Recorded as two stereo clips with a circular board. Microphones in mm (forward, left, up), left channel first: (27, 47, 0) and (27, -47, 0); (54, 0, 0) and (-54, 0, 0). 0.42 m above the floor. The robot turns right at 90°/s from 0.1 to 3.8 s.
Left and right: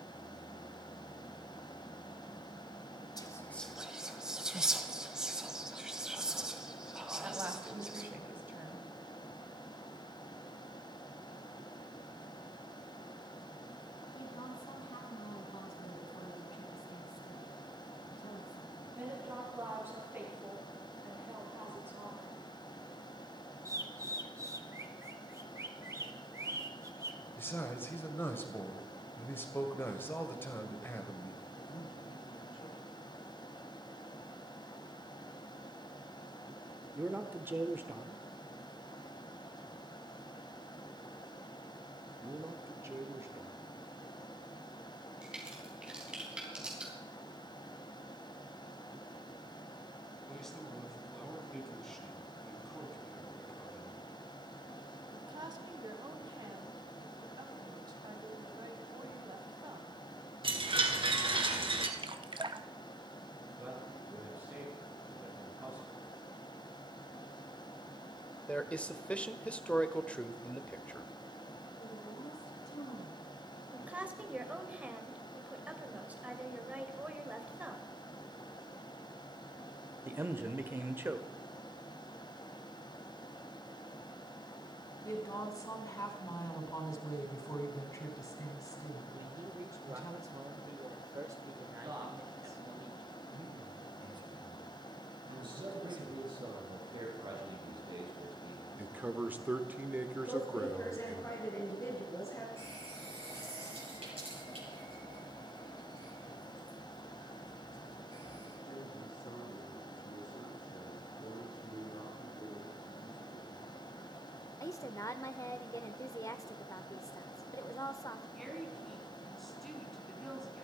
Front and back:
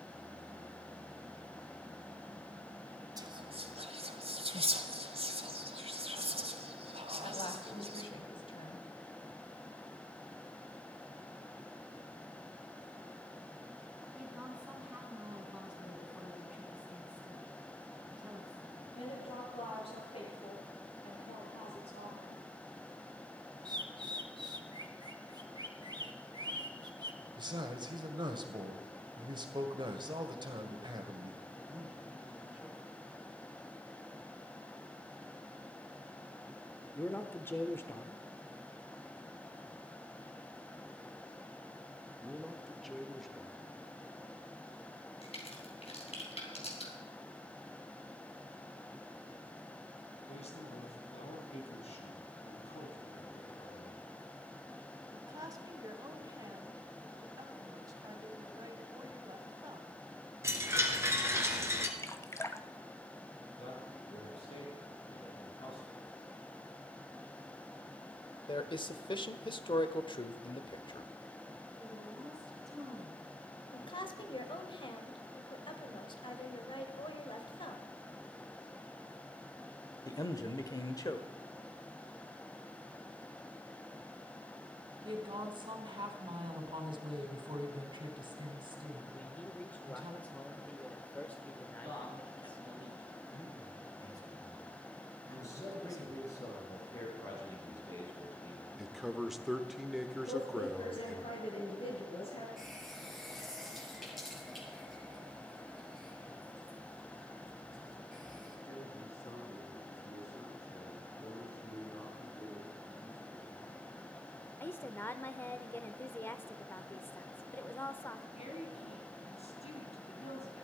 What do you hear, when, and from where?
3.2 s whispering: 130° left, 2.0 m; by 8.1 s 175° right, 2.0 m
7.2 s a woman speaking: 25° right, 3 m
14.2 s a woman speaking: 100° left, 5.5 m
18.9 s a woman speaking: 25° right, 9.5 m
23.6 s a bird: 140° right, 1.2 m
27.4 s a man speaking: 150° left, 2 m
31.6 s a man speaking: 100° left, 4 m
37.0 s a man speaking: 50° right, 1.1 m
42.2 s a man speaking: 90° right, 1.4 m
45.2 s a crack: 10° right, 4 m
50.3 s a man speaking: 5° left, 4 m
55.1 s a woman speaking: 125° right, 2.5 m
60.4 s a chime: 115° right, 2 m
62.0 s dripping: 65° right, 0.9 m
63.6 s a man speaking: 25° right, 7.5 m
68.5 s a man speaking: 15° left, 1.1 m
71.8 s a woman speaking: 85° left, 7 m
73.7 s a woman speaking: 20° right, 2 m
80.0 s a man speaking: 35° right, 1.4 m
85.0 s a woman speaking: 140° left, 3 m
89.1 s a man speaking: 65° right, 1.2 m
91.7 s a man speaking: 45° right, 5.5 m
93.3 s a man speaking: 55° right, 4 m
95.3 s a man speaking: 60° right, 5.5 m
98.8 s a man speaking: 100° right, 1.1 m
100.2 s a woman speaking: 30° left, 6.5 m
102.6 s a running tap: 90° right, 6.5 m
108.7 s a man speaking: 65° left, 6 m
114.6 s a woman speaking: 55° left, 1.0 m
118.3 s a woman speaking: straight ahead, 4 m